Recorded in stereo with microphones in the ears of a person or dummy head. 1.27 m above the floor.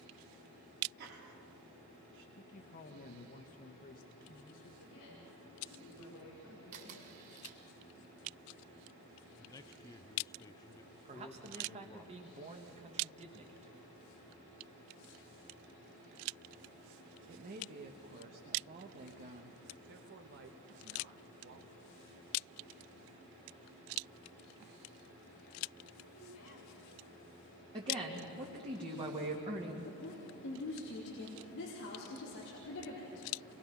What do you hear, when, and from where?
1.0 s laughter: 55° right (ahead or behind), 3.5 m; by 2.3 s 60° right (ahead or behind), 4 m
2.4 s a man speaking: 40° left (ahead or behind), 1.7 m
4.8 s a woman speaking: 80° left, 5 m
6.7 s a camera shutter: 40° right (ahead or behind), 1.7 m
9.4 s a man speaking: 15° left (ahead or behind), 0.6 m
11.1 s a man speaking: 35° right (ahead or behind), 1.6 m
17.3 s a woman speaking: 40° right (ahead or behind), 1.2 m
19.9 s a man speaking: 55° right (ahead or behind), 1.5 m
26.1 s a woman speaking: 70° left (ahead or behind), 9 m
27.7 s a woman speaking: 25° right (ahead or behind), 2 m
29.8 s a woman speaking: 65° left (ahead or behind), 3.5 m